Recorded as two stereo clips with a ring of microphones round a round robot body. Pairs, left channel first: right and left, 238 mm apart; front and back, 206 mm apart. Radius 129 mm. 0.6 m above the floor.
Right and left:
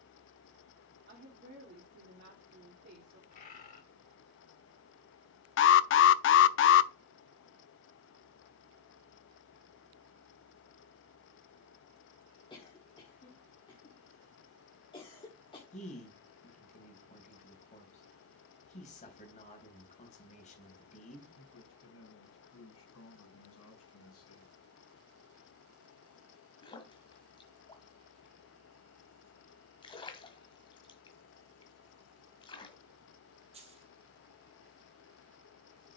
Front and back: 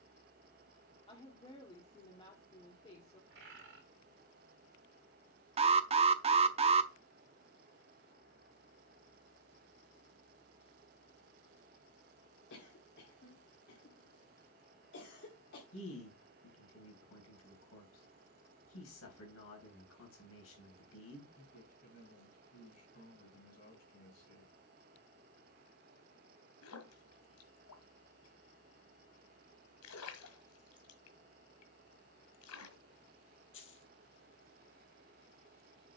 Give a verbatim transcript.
I have rarely seen a masculine face so... He, he continued, pointing to the corpse, he suffered not in the consummation of the deed. But Vanilla proved stronger than his obstinacy.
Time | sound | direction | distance
1.1 | a woman speaking | 55° left | 1.9 m
3.3 | a bird | 145° right | 3.5 m
5.6 | an alarm | 120° right | 0.5 m
12.5 | a cough | 20° right | 1.9 m
15.7 | a man speaking | 30° right | 3.5 m
21.4 | a man speaking | 55° right | 4.5 m
26.6 | a splash | 20° right | 1.5 m
33.5 | a dropped coin | 25° left | 2 m